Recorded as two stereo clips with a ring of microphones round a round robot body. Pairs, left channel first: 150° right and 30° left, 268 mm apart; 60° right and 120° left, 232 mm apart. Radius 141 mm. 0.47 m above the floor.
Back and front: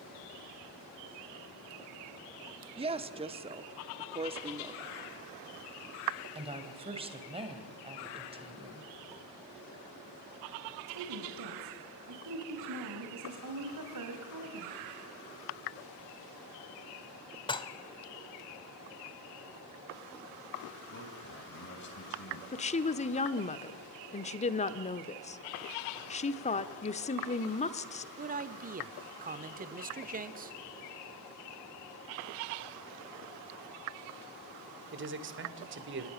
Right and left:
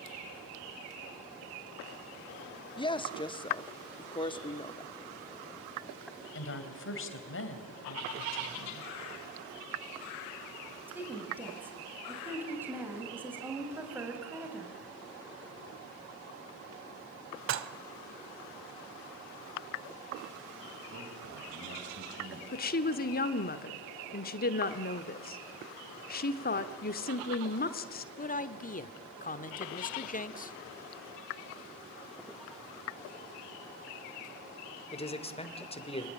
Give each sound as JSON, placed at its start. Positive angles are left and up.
{"t": 2.8, "sound": "a woman speaking", "azimuth_deg": -15, "distance_m": 1.4}
{"t": 6.3, "sound": "a woman speaking", "azimuth_deg": -40, "distance_m": 3.0}
{"t": 10.9, "sound": "a woman speaking", "azimuth_deg": 40, "distance_m": 3.0}
{"t": 17.5, "sound": "dishes clattering", "azimuth_deg": 140, "distance_m": 1.1}
{"t": 20.9, "sound": "a man speaking", "azimuth_deg": 165, "distance_m": 3.5}
{"t": 22.5, "sound": "a woman speaking", "azimuth_deg": -95, "distance_m": 1.1}
{"t": 28.2, "sound": "a man speaking", "azimuth_deg": -20, "distance_m": 1.2}
{"t": 34.9, "sound": "a man speaking", "azimuth_deg": 0, "distance_m": 2.5}